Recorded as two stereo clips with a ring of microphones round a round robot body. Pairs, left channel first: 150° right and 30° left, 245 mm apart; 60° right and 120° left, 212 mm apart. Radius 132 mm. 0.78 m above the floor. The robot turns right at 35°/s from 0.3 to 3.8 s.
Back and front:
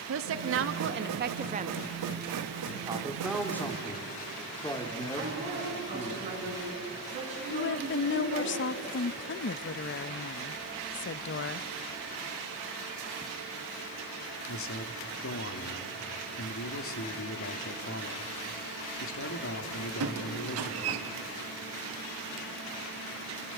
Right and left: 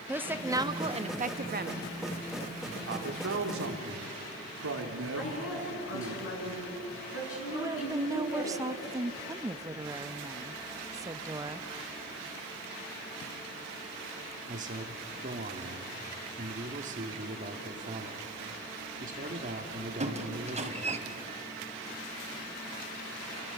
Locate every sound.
0.1 s a woman speaking: 40° left, 1.1 m; by 1.9 s 95° left, 1.1 m
2.8 s a man speaking: 100° left, 2.5 m; by 6.2 s 135° left, 2.5 m
5.2 s a woman speaking: 35° right, 9.5 m
7.5 s a woman speaking: 170° right, 0.5 m
14.5 s a man speaking: 175° left, 1.6 m
20.0 s a squeak: 60° left, 2.5 m